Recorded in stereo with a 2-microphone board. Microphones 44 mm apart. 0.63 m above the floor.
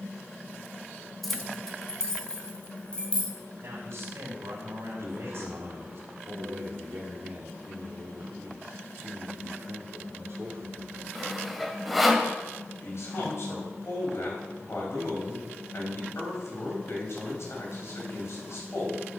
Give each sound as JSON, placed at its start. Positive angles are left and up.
{"t": 1.2, "sound": "keys jangling", "side_deg": 0, "distance_m": 1.9}
{"t": 3.6, "sound": "a man speaking", "side_deg": -65, "distance_m": 4.0}
{"t": 5.0, "sound": "a man speaking", "side_deg": -55, "distance_m": 1.7}
{"t": 11.2, "sound": "sawing", "side_deg": 0, "distance_m": 1.5}
{"t": 12.8, "sound": "a man speaking", "side_deg": 65, "distance_m": 4.5}